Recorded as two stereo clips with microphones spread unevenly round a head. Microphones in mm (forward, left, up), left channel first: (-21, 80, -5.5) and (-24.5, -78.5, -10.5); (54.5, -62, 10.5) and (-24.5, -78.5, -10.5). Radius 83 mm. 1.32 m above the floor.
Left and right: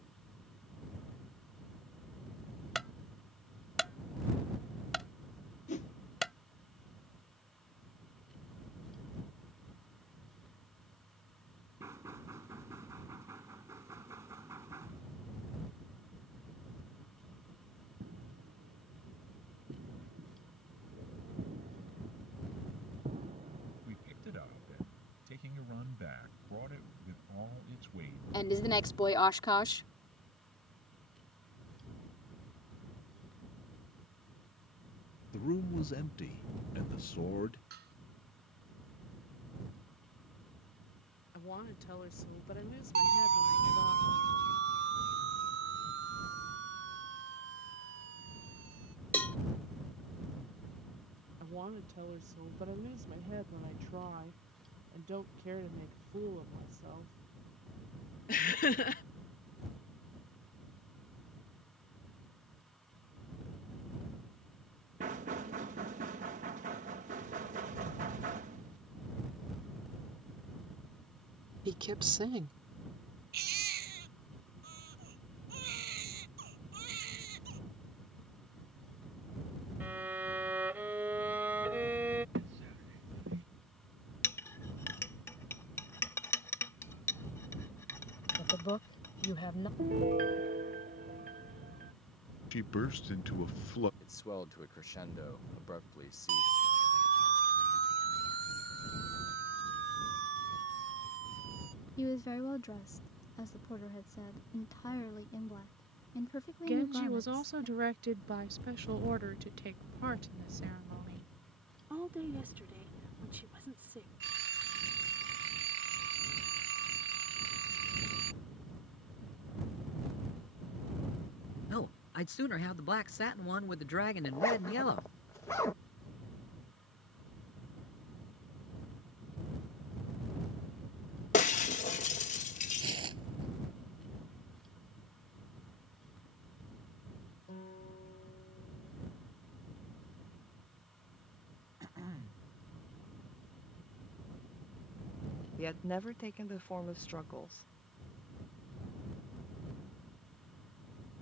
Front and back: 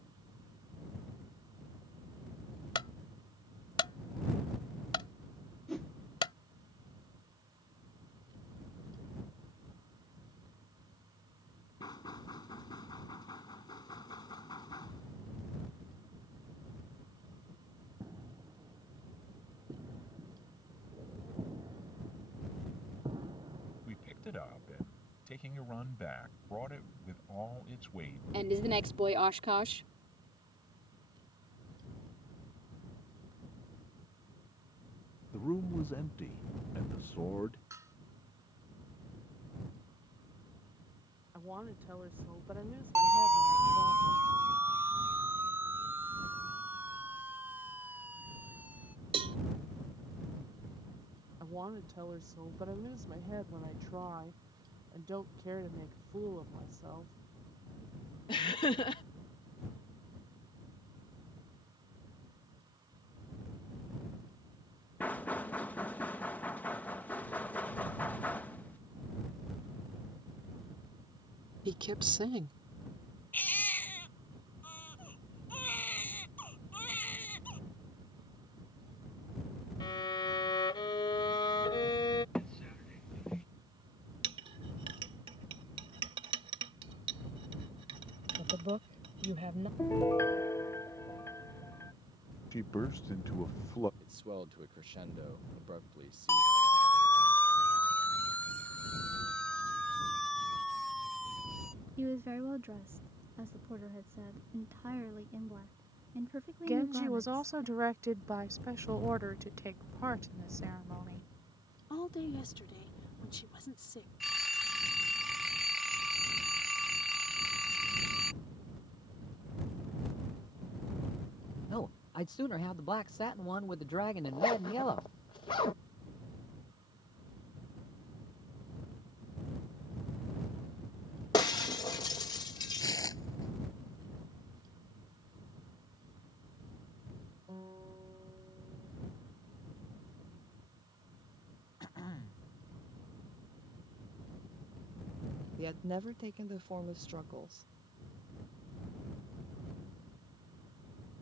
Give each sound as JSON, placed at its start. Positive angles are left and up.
{"t": 2.8, "sound": "a clunk", "azimuth_deg": 0}
{"t": 5.7, "sound": "a whoosh", "azimuth_deg": 115}
{"t": 11.8, "sound": "knocking", "azimuth_deg": -15}
{"t": 18.0, "sound": "footsteps", "azimuth_deg": -110}
{"t": 23.9, "sound": "a man speaking", "azimuth_deg": -60}
{"t": 28.3, "sound": "a woman speaking", "azimuth_deg": 155}
{"t": 35.3, "sound": "a man speaking", "azimuth_deg": 95}
{"t": 37.7, "sound": "dishes clattering", "azimuth_deg": -115}
{"t": 41.3, "sound": "a woman speaking", "azimuth_deg": 115}
{"t": 43.0, "sound": "a siren", "azimuth_deg": -110}
{"t": 49.1, "sound": "a cowbell", "azimuth_deg": 170}
{"t": 51.4, "sound": "a woman speaking", "azimuth_deg": -135}
{"t": 58.3, "sound": "laughter", "azimuth_deg": 50}
{"t": 65.0, "sound": "knocking", "azimuth_deg": -50}
{"t": 71.7, "sound": "a woman speaking", "azimuth_deg": -150}
{"t": 73.3, "sound": "a baby crying", "azimuth_deg": -55}
{"t": 79.8, "sound": "a violin", "azimuth_deg": -10}
{"t": 82.3, "sound": "footsteps", "azimuth_deg": -65}
{"t": 84.2, "sound": "a clink", "azimuth_deg": 160}
{"t": 88.4, "sound": "a woman speaking", "azimuth_deg": 150}
{"t": 89.8, "sound": "a piano", "azimuth_deg": -45}
{"t": 92.5, "sound": "a man speaking", "azimuth_deg": 85}
{"t": 94.0, "sound": "a man speaking", "azimuth_deg": 160}
{"t": 96.3, "sound": "a siren", "azimuth_deg": -40}
{"t": 102.0, "sound": "a woman speaking", "azimuth_deg": 155}
{"t": 106.7, "sound": "a woman speaking", "azimuth_deg": -115}
{"t": 111.9, "sound": "a woman speaking", "azimuth_deg": -10}
{"t": 114.2, "sound": "a phone ringing", "azimuth_deg": -75}
{"t": 121.7, "sound": "a man speaking", "azimuth_deg": 75}
{"t": 124.2, "sound": "a zipper", "azimuth_deg": 15}
{"t": 131.3, "sound": "breaking glass", "azimuth_deg": 45}
{"t": 132.8, "sound": "tearing paper", "azimuth_deg": -25}
{"t": 137.5, "sound": "a guitar", "azimuth_deg": 125}
{"t": 141.8, "sound": "throat clearing", "azimuth_deg": -20}
{"t": 145.6, "sound": "a woman speaking", "azimuth_deg": 170}